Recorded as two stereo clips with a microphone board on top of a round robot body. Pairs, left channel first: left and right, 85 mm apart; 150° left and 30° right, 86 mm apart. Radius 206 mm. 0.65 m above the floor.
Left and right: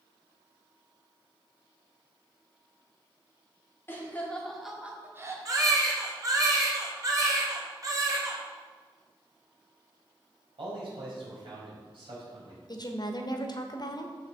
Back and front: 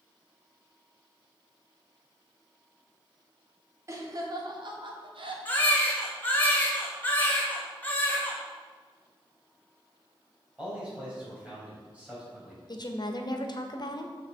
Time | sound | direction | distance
3.9 | laughter | 25° left | 2.5 m
5.5 | a baby crying | 140° right | 2 m
10.6 | a man speaking | 105° right | 4.5 m
12.7 | a woman speaking | 120° left | 1.4 m